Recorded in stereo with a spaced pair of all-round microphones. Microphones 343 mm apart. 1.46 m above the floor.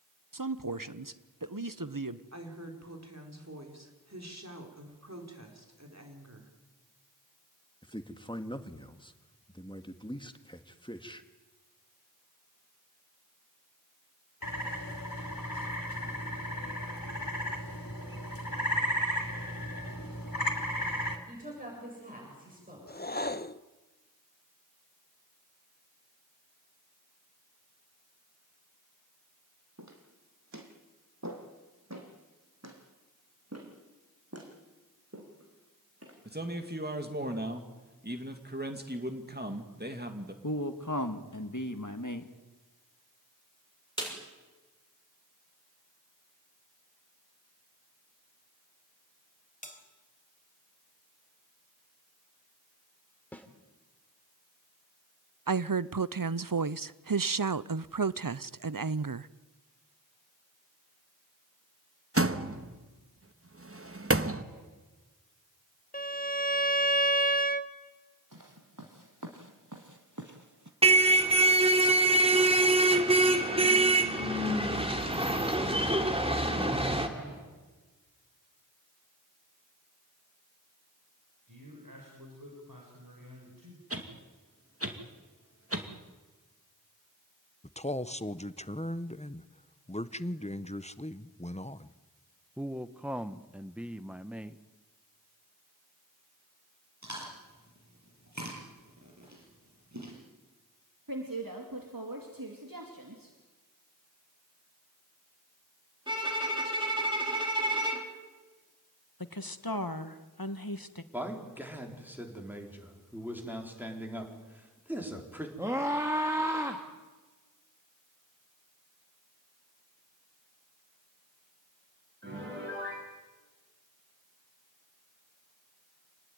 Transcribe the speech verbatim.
Some portions, at least of the... I heard Potan's voice, his shout of protest and anger. If they could find nothing else, they might at least catch fish. He took up his hat as he spoke. It's only a few hours more now. Even if Kerensky wouldn't come, they haven't the... Who will come and be my mate? I heard Potan's voice, his shout of protest and anger. The tall soldier turned and, lurching dangerously, went on. Who will come and be my mate? Prince Udo put forward two suggestions. Like a star, unhasting. By gad, said the major, who was now standing up. There's a pretty... Ah!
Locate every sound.
0.3 s a man speaking: 70° right (ahead or behind), 1.3 m
2.3 s a woman speaking: 50° right (ahead or behind), 4.5 m
7.8 s a man speaking: 15° left (ahead or behind), 1.7 m
14.4 s a bird: 75° left (ahead or behind), 3 m
21.3 s a woman speaking: 25° right (ahead or behind), 7.5 m
22.9 s a whoosh: 30° left (ahead or behind), 0.6 m
29.8 s footsteps: 55° right (ahead or behind), 3 m; by 36.1 s 45° right (ahead or behind), 5.5 m
36.2 s a man speaking: 30° right (ahead or behind), 2 m
40.4 s a man speaking: 60° left (ahead or behind), 1.6 m
44.0 s a snare drum: 15° left (ahead or behind), 6.5 m
49.6 s a bell: 20° left (ahead or behind), 3.5 m
53.3 s a snare drum: 5° left (ahead or behind), 2.5 m
55.5 s a woman speaking: 70° right (ahead or behind), 0.6 m
62.2 s a door slam: 40° right (ahead or behind), 1.0 m
65.9 s a violin: 25° left (ahead or behind), 0.9 m
68.3 s footsteps: 65° right (ahead or behind), 4 m; by 70.7 s 55° right (ahead or behind), 2.5 m
70.8 s a car horn: 15° right (ahead or behind), 2.5 m
81.5 s a man speaking: 75° right (ahead or behind), 5.5 m
83.9 s a whoosh: 40° right (ahead or behind), 2.5 m
87.6 s a man speaking: 20° left (ahead or behind), 0.8 m
92.6 s a man speaking: 5° right (ahead or behind), 1.0 m
97.0 s chewing: 55° right (ahead or behind), 6.5 m
101.1 s a woman speaking: 75° right (ahead or behind), 3 m
106.1 s a violin: 15° right (ahead or behind), 4 m
109.2 s a woman speaking: 85° left, 1.6 m
111.1 s a man speaking: 5° right (ahead or behind), 4 m
115.6 s a scream: 10° right (ahead or behind), 1.9 m
122.2 s a piano: 35° right (ahead or behind), 9 m